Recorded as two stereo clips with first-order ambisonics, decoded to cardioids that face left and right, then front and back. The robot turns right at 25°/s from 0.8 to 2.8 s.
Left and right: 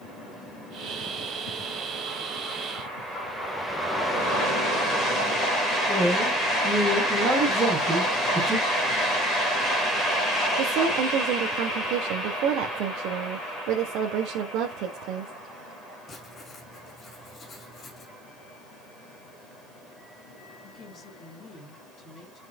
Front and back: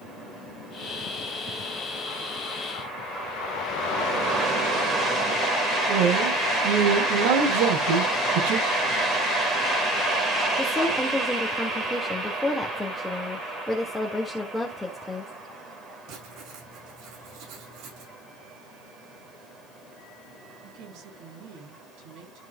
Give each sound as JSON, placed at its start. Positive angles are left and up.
{"t": 5.9, "sound": "a man speaking", "azimuth_deg": -170, "distance_m": 4.5}
{"t": 10.6, "sound": "a woman speaking", "azimuth_deg": -80, "distance_m": 1.5}
{"t": 16.1, "sound": "writing", "azimuth_deg": 155, "distance_m": 6.5}
{"t": 20.6, "sound": "a woman speaking", "azimuth_deg": 150, "distance_m": 4.5}